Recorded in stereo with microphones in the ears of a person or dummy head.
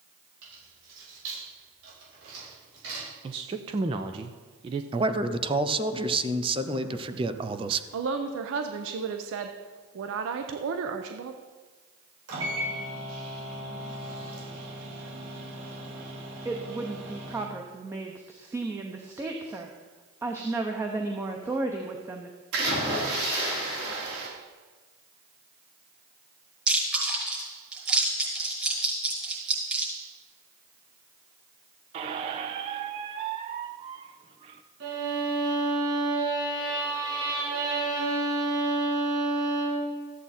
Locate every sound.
0.4 s keys jangling: 80° right, 6 m
3.2 s a man speaking: 25° right (ahead or behind), 0.7 m
4.9 s a man speaking: 30° right (ahead or behind), 0.9 m
7.9 s a woman speaking: 70° right (ahead or behind), 0.9 m
12.3 s a microwave: 85° right, 3 m
16.4 s a woman speaking: 15° right (ahead or behind), 0.8 m
22.5 s a splash: 60° right (ahead or behind), 2.5 m
26.7 s chewing: 5° right (ahead or behind), 6 m
31.9 s a squeak: 30° right (ahead or behind), 0.7 m
34.8 s a violin: 75° right (ahead or behind), 5.5 m